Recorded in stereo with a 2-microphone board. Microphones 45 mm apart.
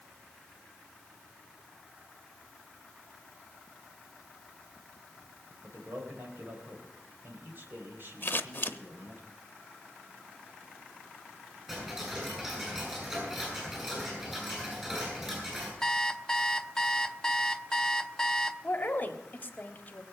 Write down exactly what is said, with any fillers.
But the girl could not give up hope, and each day she returned to her mother. We're early, exclaimed Jewel.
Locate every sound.
5.6 s a man speaking: 55° right (ahead or behind), 3.5 m
8.2 s scissors: 50° left (ahead or behind), 0.7 m
11.7 s ticking: 10° right (ahead or behind), 7 m
15.8 s an alarm clock: 15° left (ahead or behind), 0.5 m
18.6 s a woman speaking: 40° left (ahead or behind), 1.6 m